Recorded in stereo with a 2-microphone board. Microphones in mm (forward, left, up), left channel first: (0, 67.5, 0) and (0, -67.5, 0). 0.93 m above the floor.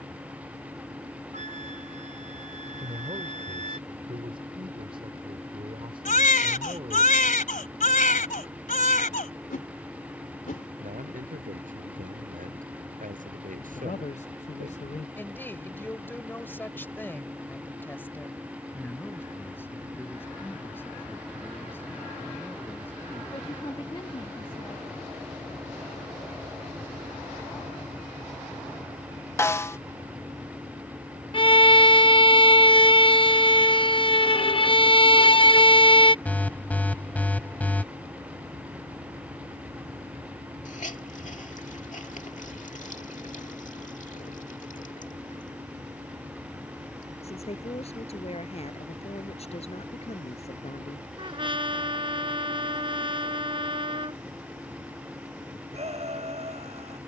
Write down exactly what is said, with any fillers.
In Renault's case, there was either sexual curiosity or non-intervention can be meant as the debate shows. Others, she was serene. Indeed, you'll do no such thing, I protested. In Renault's case, there was either sexual curiosity or but you've never been here, he said. Since they force me to wear a hat of a form which does not become me, said Barnaby.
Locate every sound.
1.3 s a flute: 60° right (ahead or behind)
2.8 s a man speaking: 40° right (ahead or behind)
6.0 s a baby crying: 80° left
9.5 s a whoosh: 85° left
10.8 s a man speaking: 80° right
13.8 s a man speaking: 60° left (ahead or behind)
15.2 s a woman speaking: 15° left (ahead or behind)
18.7 s a man speaking: 15° left (ahead or behind)
23.3 s a woman speaking: 35° left (ahead or behind)
29.4 s a snare drum: 20° left (ahead or behind)
31.3 s a violin: 40° left (ahead or behind)
36.2 s an alarm: 10° left (ahead or behind)
40.6 s a hiss: 70° left (ahead or behind)
47.2 s a woman speaking: 50° left (ahead or behind)
51.2 s a trumpet: 40° right (ahead or behind)
55.7 s a shout: 55° right (ahead or behind)